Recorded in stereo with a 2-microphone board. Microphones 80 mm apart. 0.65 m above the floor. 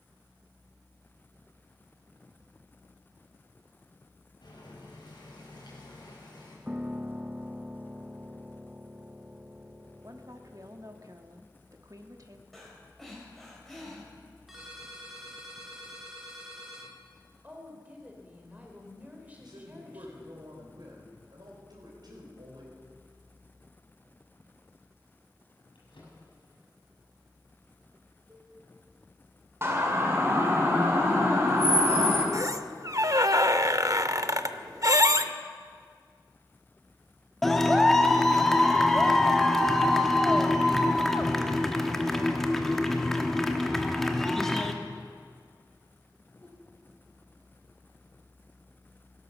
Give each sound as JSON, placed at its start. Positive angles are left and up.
{"t": 4.4, "sound": "boiling", "side_deg": 75, "distance_m": 5.0}
{"t": 6.7, "sound": "a piano", "side_deg": -20, "distance_m": 0.6}
{"t": 10.0, "sound": "a woman speaking", "side_deg": -45, "distance_m": 1.0}
{"t": 12.5, "sound": "breathing", "side_deg": 0, "distance_m": 3.5}
{"t": 14.5, "sound": "a ringtone", "side_deg": 0, "distance_m": 4.0}
{"t": 17.4, "sound": "a woman speaking", "side_deg": -20, "distance_m": 3.0}
{"t": 19.4, "sound": "a man speaking", "side_deg": -70, "distance_m": 3.5}
{"t": 25.8, "sound": "a drawer", "side_deg": 85, "distance_m": 7.0}
{"t": 28.3, "sound": "a cowbell", "side_deg": -15, "distance_m": 6.0}
{"t": 29.6, "sound": "a siren", "side_deg": -35, "distance_m": 2.0}
{"t": 32.3, "sound": "a squeak", "side_deg": -45, "distance_m": 0.6}
{"t": 37.4, "sound": "a clap", "side_deg": 5, "distance_m": 1.1}
{"t": 46.4, "sound": "a whoosh", "side_deg": 20, "distance_m": 5.0}